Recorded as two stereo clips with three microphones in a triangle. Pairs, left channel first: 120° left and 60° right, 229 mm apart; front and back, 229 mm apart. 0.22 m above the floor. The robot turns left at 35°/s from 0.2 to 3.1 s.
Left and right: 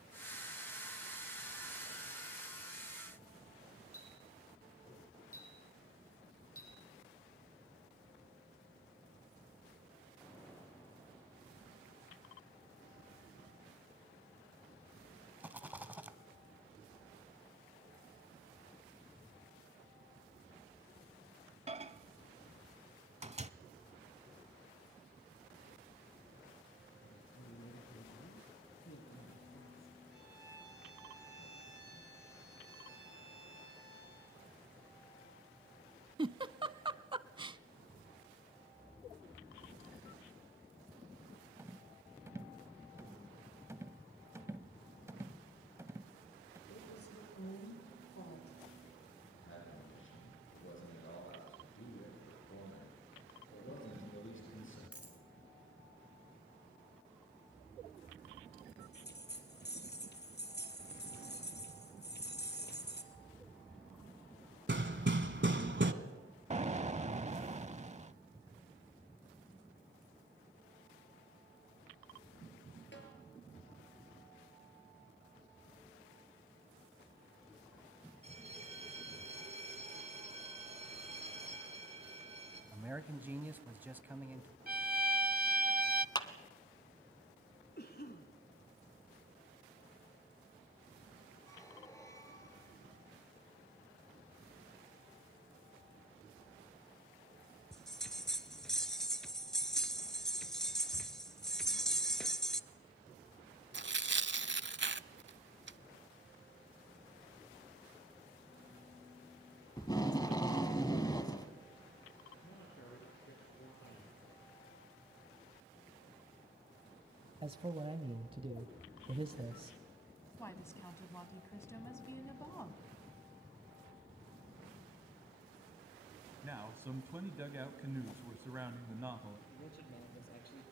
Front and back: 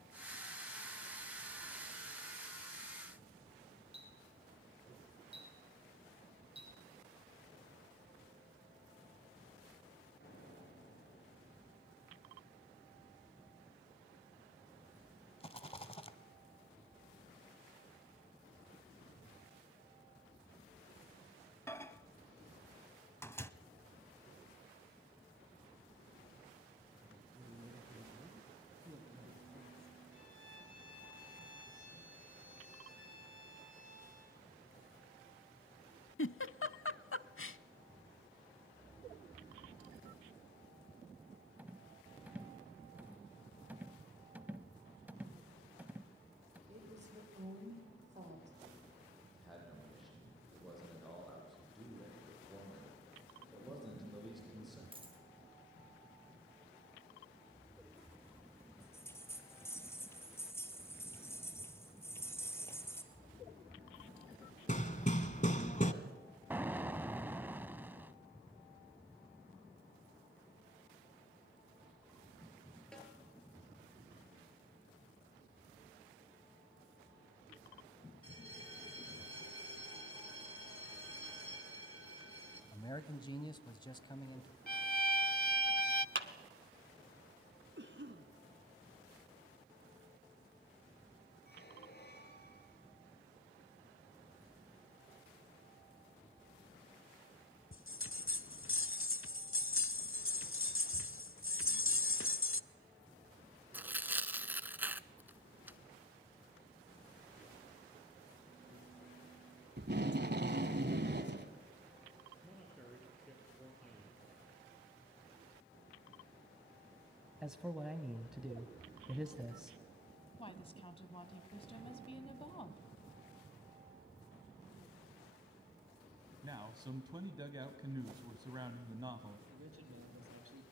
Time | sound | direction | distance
3.9 | a clink | 115° left | 6 m
10.2 | an explosion | 40° left | 9.5 m
15.4 | a rattle | 15° left | 1.1 m
21.7 | a microwave | 65° right | 0.8 m
27.0 | a woman speaking | 100° left | 3.5 m
30.1 | a violin | 30° left | 8.5 m
36.2 | a giggle | 5° left | 0.5 m
41.6 | a rattle | 115° right | 0.7 m
46.7 | a woman speaking | 120° left | 8.5 m
49.3 | a man speaking | 90° left | 7.5 m
54.9 | a dropped coin | 110° left | 4 m
58.8 | a bell | 80° left | 1.8 m
64.7 | hammering | 45° right | 1.3 m
66.5 | an explosion | 105° right | 0.6 m
72.9 | a snare drum | 85° left | 5 m
78.2 | a bell | straight ahead | 3.5 m
82.7 | a man speaking | 5° left | 1.0 m
84.7 | a violin | 30° right | 0.5 m
86.2 | a clap | 170° right | 1.4 m
87.8 | a cough | 160° left | 2 m
91.5 | a squeak | 45° left | 2.5 m
97.7 | a bell | 35° left | 0.5 m
103.7 | tearing paper | 100° right | 0.5 m
109.8 | tape being pulled | 170° right | 1.4 m
112.4 | a man speaking | 85° left | 4 m
117.4 | a man speaking | 95° right | 1.1 m
120.4 | a woman speaking | 50° left | 1.7 m
126.4 | a man speaking | 130° right | 1.4 m
129.5 | a man speaking | 170° left | 4.5 m